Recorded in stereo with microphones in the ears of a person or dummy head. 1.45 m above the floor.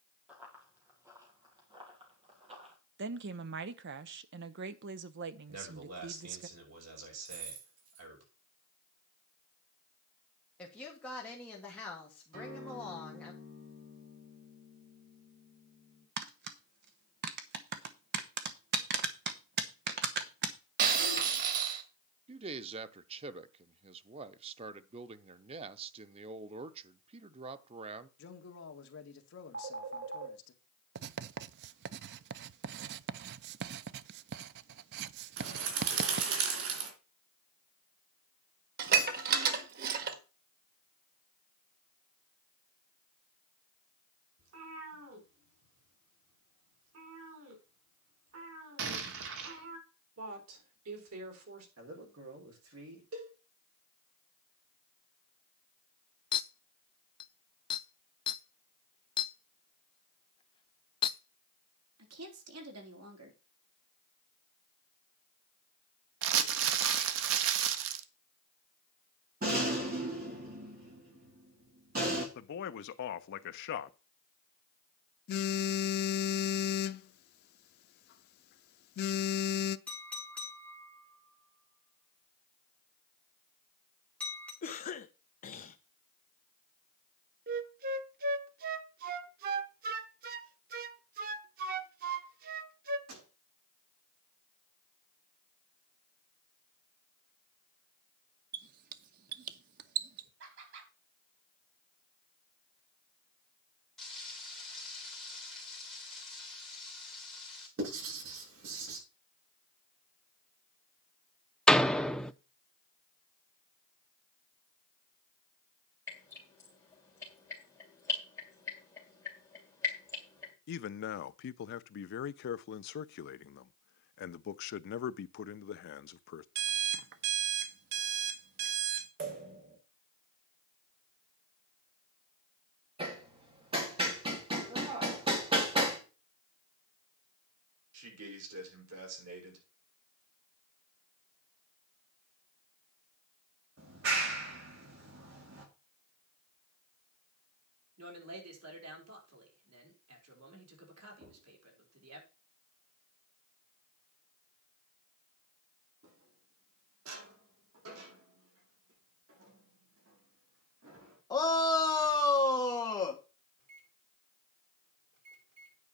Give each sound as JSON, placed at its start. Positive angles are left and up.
{"t": 0.3, "sound": "running footsteps", "side_deg": -5, "distance_m": 3.0}
{"t": 3.0, "sound": "a woman speaking", "side_deg": -60, "distance_m": 0.7}
{"t": 5.5, "sound": "a man speaking", "side_deg": -90, "distance_m": 7.0}
{"t": 7.2, "sound": "keys jangling", "side_deg": -85, "distance_m": 5.0}
{"t": 10.6, "sound": "a woman speaking", "side_deg": 5, "distance_m": 2.0}
{"t": 12.3, "sound": "a guitar", "side_deg": -75, "distance_m": 5.5}
{"t": 16.2, "sound": "tapping", "side_deg": -55, "distance_m": 1.0}
{"t": 20.8, "sound": "breaking glass", "side_deg": -50, "distance_m": 1.7}
{"t": 22.3, "sound": "a man speaking", "side_deg": -35, "distance_m": 0.8}
{"t": 28.2, "sound": "a man speaking", "side_deg": 70, "distance_m": 1.7}
{"t": 29.5, "sound": "a phone ringing", "side_deg": -70, "distance_m": 3.5}
{"t": 30.9, "sound": "writing", "side_deg": -60, "distance_m": 0.6}
{"t": 35.4, "sound": "a bird", "side_deg": -70, "distance_m": 4.0}
{"t": 38.8, "sound": "dishes clattering", "side_deg": -50, "distance_m": 1.5}
{"t": 44.4, "sound": "a cat meowing", "side_deg": -75, "distance_m": 4.0}
{"t": 48.8, "sound": "an explosion", "side_deg": -60, "distance_m": 1.7}
{"t": 50.2, "sound": "a woman speaking", "side_deg": -80, "distance_m": 4.0}
{"t": 51.8, "sound": "a man speaking", "side_deg": -75, "distance_m": 4.5}
{"t": 53.1, "sound": "a cowbell", "side_deg": -90, "distance_m": 6.0}
{"t": 56.3, "sound": "a clink", "side_deg": 30, "distance_m": 0.6}
{"t": 62.0, "sound": "a woman speaking", "side_deg": -85, "distance_m": 4.5}
{"t": 66.2, "sound": "crumpling", "side_deg": -70, "distance_m": 1.0}
{"t": 69.4, "sound": "a rattle", "side_deg": -45, "distance_m": 2.5}
{"t": 72.3, "sound": "a man speaking", "side_deg": 60, "distance_m": 0.8}
{"t": 75.3, "sound": "a phone buzzing", "side_deg": 55, "distance_m": 0.7}
{"t": 79.9, "sound": "a clink", "side_deg": 5, "distance_m": 2.0}
{"t": 84.6, "sound": "a cough", "side_deg": 45, "distance_m": 1.0}
{"t": 87.5, "sound": "a flute", "side_deg": -50, "distance_m": 1.1}
{"t": 93.1, "sound": "a pop", "side_deg": -80, "distance_m": 7.0}
{"t": 98.5, "sound": "a squeak", "side_deg": -50, "distance_m": 0.9}
{"t": 100.4, "sound": "laughter", "side_deg": -65, "distance_m": 3.5}
{"t": 104.0, "sound": "frying", "side_deg": 0, "distance_m": 4.0}
{"t": 107.8, "sound": "writing", "side_deg": -80, "distance_m": 6.5}
{"t": 111.7, "sound": "a door slam", "side_deg": 5, "distance_m": 0.5}
{"t": 116.1, "sound": "dripping", "side_deg": 15, "distance_m": 3.0}
{"t": 120.7, "sound": "a man speaking", "side_deg": 60, "distance_m": 0.5}
{"t": 126.5, "sound": "an alarm clock", "side_deg": -60, "distance_m": 1.1}
{"t": 129.2, "sound": "a pop", "side_deg": -45, "distance_m": 2.5}
{"t": 133.0, "sound": "hammering", "side_deg": -25, "distance_m": 2.0}
{"t": 137.9, "sound": "a man speaking", "side_deg": -85, "distance_m": 6.0}
{"t": 143.8, "sound": "a clap", "side_deg": -65, "distance_m": 2.5}
{"t": 148.0, "sound": "a man speaking", "side_deg": -90, "distance_m": 4.5}
{"t": 151.2, "sound": "a thud", "side_deg": -75, "distance_m": 6.0}
{"t": 156.0, "sound": "footsteps", "side_deg": -70, "distance_m": 4.5}
{"t": 161.3, "sound": "a shout", "side_deg": 20, "distance_m": 2.0}
{"t": 163.6, "sound": "a microwave", "side_deg": -85, "distance_m": 7.0}